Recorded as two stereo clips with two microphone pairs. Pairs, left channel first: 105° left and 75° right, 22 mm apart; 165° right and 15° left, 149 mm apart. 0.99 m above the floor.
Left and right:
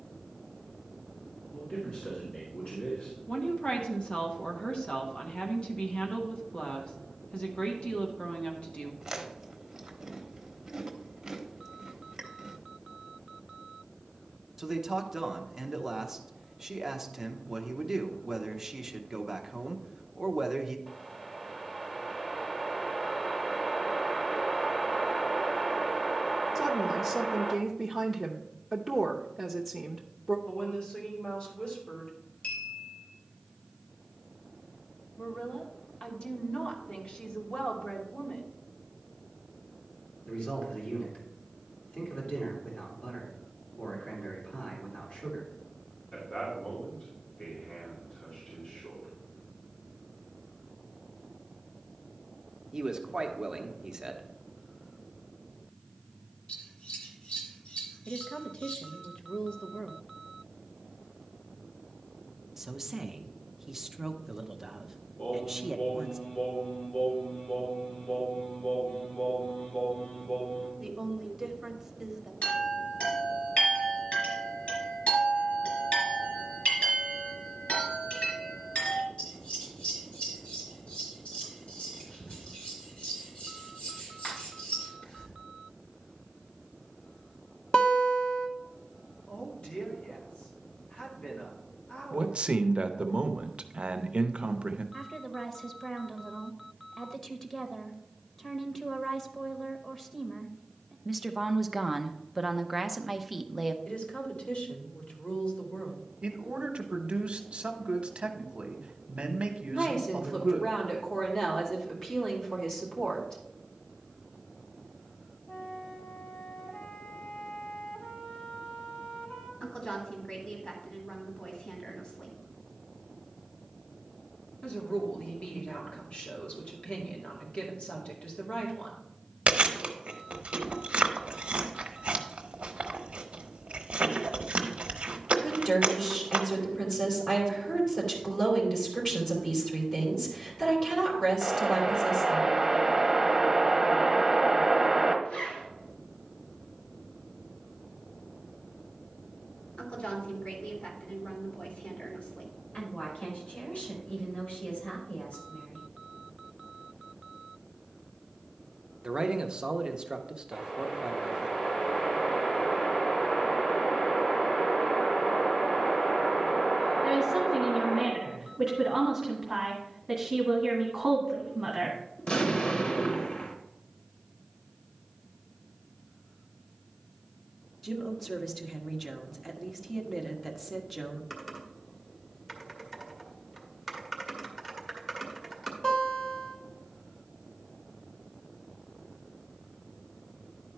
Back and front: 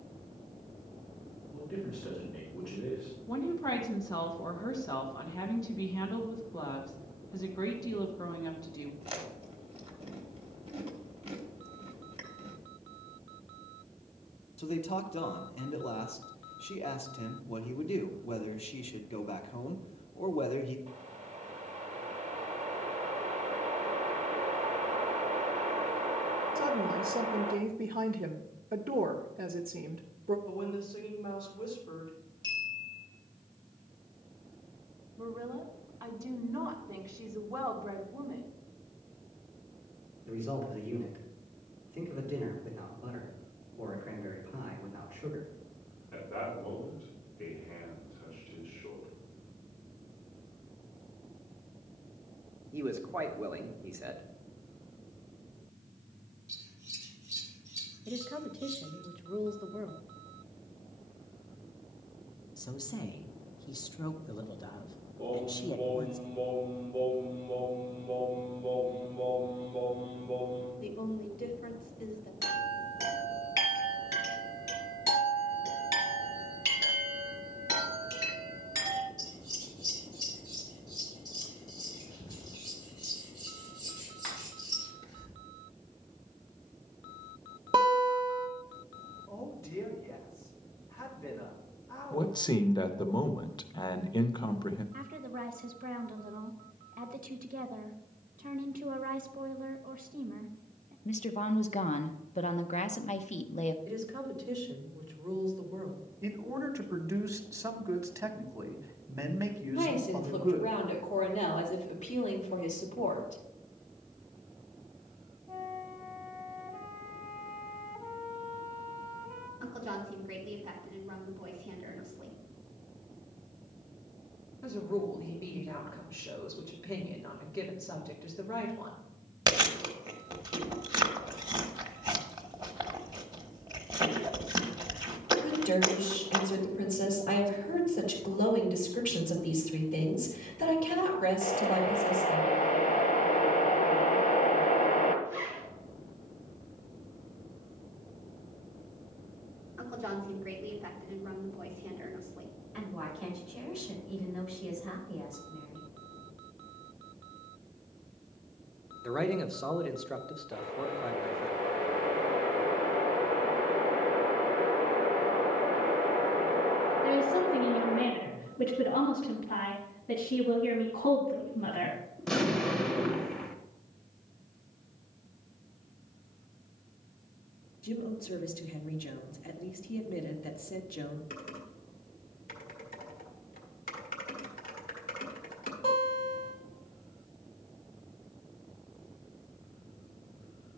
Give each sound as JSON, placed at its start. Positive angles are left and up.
{"t": 1.5, "sound": "a man speaking", "azimuth_deg": 110, "distance_m": 2.0}
{"t": 3.3, "sound": "a woman speaking", "azimuth_deg": 130, "distance_m": 1.3}
{"t": 9.0, "sound": "chewing", "azimuth_deg": -10, "distance_m": 1.1}
{"t": 14.6, "sound": "a man speaking", "azimuth_deg": -155, "distance_m": 0.9}
{"t": 20.9, "sound": "a whoosh", "azimuth_deg": 30, "distance_m": 1.0}
{"t": 26.6, "sound": "a woman speaking", "azimuth_deg": 15, "distance_m": 0.7}
{"t": 30.5, "sound": "a woman speaking", "azimuth_deg": 135, "distance_m": 2.5}
{"t": 32.4, "sound": "a clink", "azimuth_deg": 75, "distance_m": 3.5}
{"t": 35.2, "sound": "a woman speaking", "azimuth_deg": 80, "distance_m": 1.5}
{"t": 40.3, "sound": "a man speaking", "azimuth_deg": 90, "distance_m": 2.0}
{"t": 46.1, "sound": "a man speaking", "azimuth_deg": 115, "distance_m": 3.0}
{"t": 52.7, "sound": "a man speaking", "azimuth_deg": -50, "distance_m": 0.9}
{"t": 56.5, "sound": "scissors", "azimuth_deg": 80, "distance_m": 2.5}
{"t": 58.1, "sound": "a woman speaking", "azimuth_deg": 100, "distance_m": 0.9}
{"t": 62.6, "sound": "a woman speaking", "azimuth_deg": -140, "distance_m": 0.7}
{"t": 65.2, "sound": "singing", "azimuth_deg": 80, "distance_m": 4.5}
{"t": 70.8, "sound": "a woman speaking", "azimuth_deg": -155, "distance_m": 1.4}
{"t": 72.4, "sound": "a chime", "azimuth_deg": 80, "distance_m": 3.5}
{"t": 79.2, "sound": "scissors", "azimuth_deg": 130, "distance_m": 4.5}
{"t": 84.2, "sound": "a finger snap", "azimuth_deg": 110, "distance_m": 4.5}
{"t": 87.7, "sound": "a guitar", "azimuth_deg": 65, "distance_m": 1.0}
{"t": 89.3, "sound": "a man speaking", "azimuth_deg": 125, "distance_m": 2.0}
{"t": 92.1, "sound": "a man speaking", "azimuth_deg": -110, "distance_m": 0.6}
{"t": 94.9, "sound": "a woman speaking", "azimuth_deg": 25, "distance_m": 0.9}
{"t": 101.0, "sound": "a woman speaking", "azimuth_deg": -170, "distance_m": 0.7}
{"t": 103.8, "sound": "a woman speaking", "azimuth_deg": 80, "distance_m": 2.0}
{"t": 106.2, "sound": "a man speaking", "azimuth_deg": -55, "distance_m": 1.0}
{"t": 109.8, "sound": "a woman speaking", "azimuth_deg": 160, "distance_m": 2.5}
{"t": 115.5, "sound": "a flute", "azimuth_deg": 95, "distance_m": 1.4}
{"t": 119.6, "sound": "a woman speaking", "azimuth_deg": 70, "distance_m": 2.0}
{"t": 124.6, "sound": "a woman speaking", "azimuth_deg": 125, "distance_m": 2.5}
{"t": 129.5, "sound": "chewing", "azimuth_deg": -50, "distance_m": 0.9}
{"t": 135.4, "sound": "a woman speaking", "azimuth_deg": 170, "distance_m": 3.0}
{"t": 141.4, "sound": "a whoosh", "azimuth_deg": -155, "distance_m": 1.4}
{"t": 145.2, "sound": "a zipper", "azimuth_deg": 85, "distance_m": 2.0}
{"t": 149.8, "sound": "a woman speaking", "azimuth_deg": 85, "distance_m": 2.5}
{"t": 152.7, "sound": "a woman speaking", "azimuth_deg": 100, "distance_m": 5.0}
{"t": 159.0, "sound": "a man speaking", "azimuth_deg": -85, "distance_m": 0.7}
{"t": 160.5, "sound": "a whoosh", "azimuth_deg": 120, "distance_m": 4.0}
{"t": 167.0, "sound": "a woman speaking", "azimuth_deg": -150, "distance_m": 1.5}
{"t": 172.2, "sound": "an explosion", "azimuth_deg": 110, "distance_m": 1.0}
{"t": 177.8, "sound": "a woman speaking", "azimuth_deg": -175, "distance_m": 1.2}
{"t": 181.3, "sound": "typing on a keyboard", "azimuth_deg": 180, "distance_m": 1.6}
{"t": 185.8, "sound": "a guitar", "azimuth_deg": 140, "distance_m": 2.5}